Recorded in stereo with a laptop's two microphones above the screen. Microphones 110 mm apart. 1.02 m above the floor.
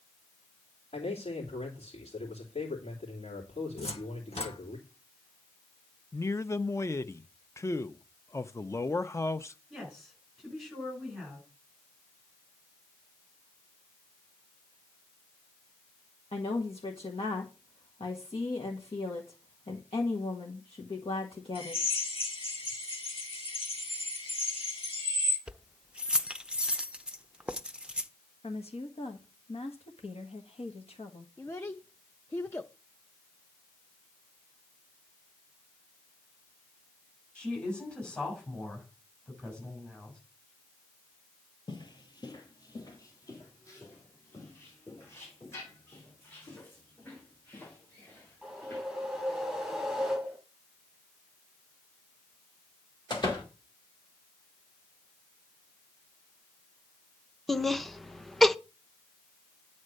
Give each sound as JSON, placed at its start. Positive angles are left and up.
{"t": 0.9, "sound": "a man speaking", "side_deg": 80, "distance_m": 3.0}
{"t": 3.8, "sound": "a cupboard door", "side_deg": 70, "distance_m": 1.6}
{"t": 6.1, "sound": "a man speaking", "side_deg": 25, "distance_m": 0.7}
{"t": 9.7, "sound": "a woman speaking", "side_deg": 0, "distance_m": 7.0}
{"t": 16.3, "sound": "a woman speaking", "side_deg": 65, "distance_m": 1.7}
{"t": 21.6, "sound": "a drill", "side_deg": 60, "distance_m": 3.0}
{"t": 25.5, "sound": "keys jangling", "side_deg": -10, "distance_m": 0.7}
{"t": 28.4, "sound": "a woman speaking", "side_deg": 65, "distance_m": 1.4}
{"t": 31.4, "sound": "a child speaking", "side_deg": 25, "distance_m": 0.6}
{"t": 37.4, "sound": "a woman speaking", "side_deg": 10, "distance_m": 6.0}
{"t": 41.7, "sound": "footsteps", "side_deg": 45, "distance_m": 1.5}
{"t": 48.4, "sound": "a whoosh", "side_deg": -5, "distance_m": 6.0}
{"t": 53.1, "sound": "a door slam", "side_deg": 45, "distance_m": 2.0}
{"t": 57.5, "sound": "laughter", "side_deg": 0, "distance_m": 0.8}